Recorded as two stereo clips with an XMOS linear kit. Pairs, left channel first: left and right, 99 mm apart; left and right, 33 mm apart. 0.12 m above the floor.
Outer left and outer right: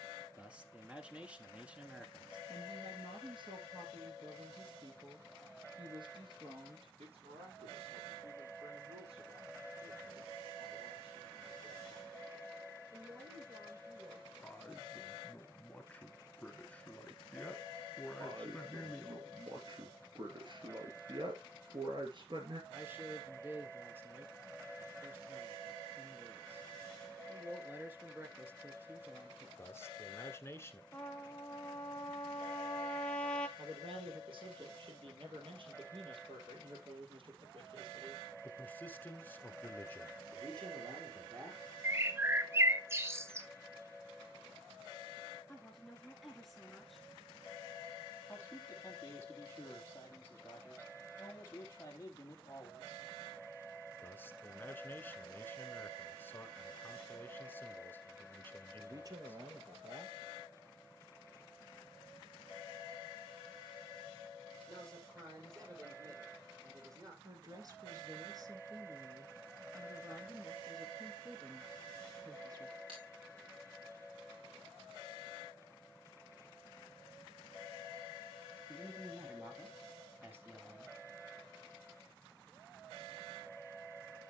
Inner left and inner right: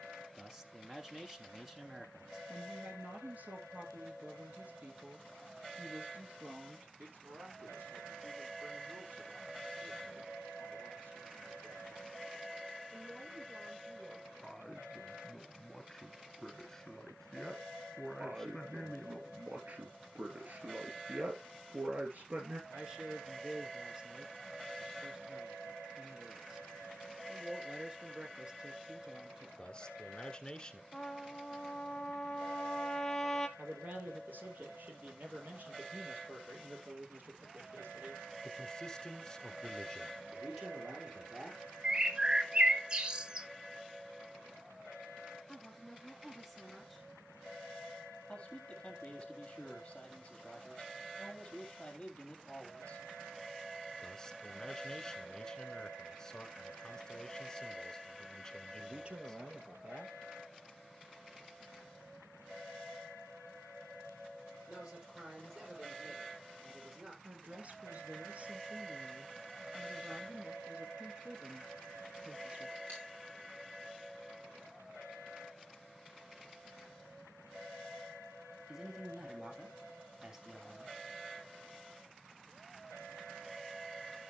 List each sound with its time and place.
0.4 s a man speaking: 10° right (ahead or behind), 1.1 m
2.5 s a woman speaking: 50° right (ahead or behind), 2.5 m
7.0 s a woman speaking: 75° right (ahead or behind), 5.5 m
12.9 s a woman speaking: 45° right (ahead or behind), 2.5 m
14.4 s a man speaking: 10° left (ahead or behind), 1.4 m
18.2 s a man speaking: 50° right (ahead or behind), 2 m
22.7 s a man speaking: 20° right (ahead or behind), 1.5 m
29.6 s a man speaking: 25° left (ahead or behind), 1.2 m
30.9 s a trumpet: 10° left (ahead or behind), 1.4 m
33.6 s a man speaking: 60° right (ahead or behind), 3.5 m
38.4 s a man speaking: 20° left (ahead or behind), 1.0 m
40.3 s a man speaking: 45° right (ahead or behind), 4 m
41.8 s a bird: 25° right (ahead or behind), 0.7 m
45.5 s a woman speaking: centre (ahead or behind), 1.5 m
48.3 s a man speaking: 25° left (ahead or behind), 3.5 m
54.0 s a man speaking: 20° left (ahead or behind), 1.1 m
58.8 s a man speaking: 35° right (ahead or behind), 2.5 m
64.7 s a man speaking: 35° right (ahead or behind), 3.5 m
67.2 s a woman speaking: 40° right (ahead or behind), 1.8 m
72.9 s a bell: 60° right (ahead or behind), 7 m
78.7 s a man speaking: 20° right (ahead or behind), 3 m